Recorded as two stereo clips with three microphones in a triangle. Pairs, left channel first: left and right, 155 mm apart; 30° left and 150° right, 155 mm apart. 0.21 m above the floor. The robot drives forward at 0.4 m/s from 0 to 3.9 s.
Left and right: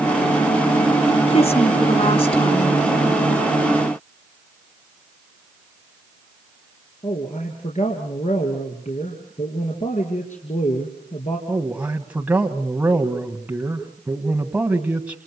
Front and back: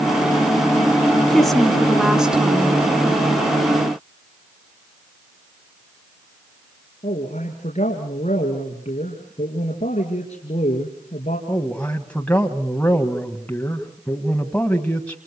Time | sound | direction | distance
1.3 | a woman speaking | 115° left | 2 m
7.0 | a man speaking | 65° left | 3.5 m
11.5 | a man speaking | 30° right | 1.5 m